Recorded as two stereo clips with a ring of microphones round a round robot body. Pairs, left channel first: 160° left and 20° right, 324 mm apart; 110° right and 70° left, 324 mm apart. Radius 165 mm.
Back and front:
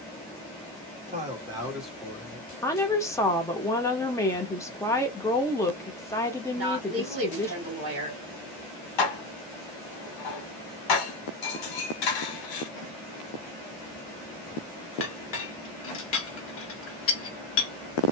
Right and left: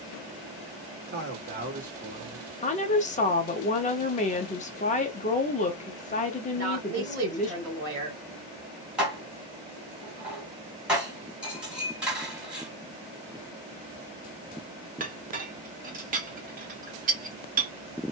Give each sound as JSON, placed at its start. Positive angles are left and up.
{"t": 1.1, "sound": "a man speaking", "azimuth_deg": 30, "distance_m": 1.3}
{"t": 2.6, "sound": "a woman speaking", "azimuth_deg": -135, "distance_m": 0.7}
{"t": 6.5, "sound": "a woman speaking", "azimuth_deg": 10, "distance_m": 1.8}
{"t": 9.0, "sound": "dishes clattering", "azimuth_deg": 155, "distance_m": 1.3}
{"t": 15.0, "sound": "a clink", "azimuth_deg": 125, "distance_m": 0.9}